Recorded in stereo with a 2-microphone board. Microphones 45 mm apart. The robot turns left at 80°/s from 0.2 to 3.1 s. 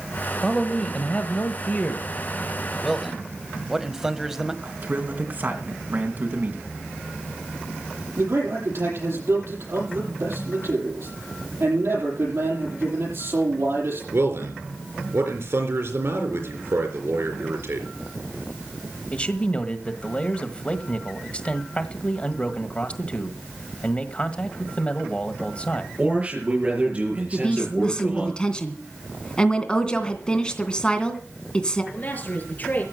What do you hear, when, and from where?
0.4 s a man speaking: 175° left, 1.1 m; by 2.1 s 45° left, 1.1 m
2.8 s a man speaking: 5° left (ahead or behind), 1.3 m; by 4.5 s 10° right (ahead or behind), 1.3 m
4.6 s a man speaking: 45° right (ahead or behind), 2.5 m
8.2 s a man speaking: 70° right (ahead or behind), 9 m
14.1 s a man speaking: 75° right (ahead or behind), 4 m
19.1 s a man speaking: 25° left (ahead or behind), 1.6 m
26.0 s a man speaking: 35° right (ahead or behind), 7 m
27.3 s a woman speaking: 20° left (ahead or behind), 2.5 m
31.9 s a man speaking: 40° left (ahead or behind), 6 m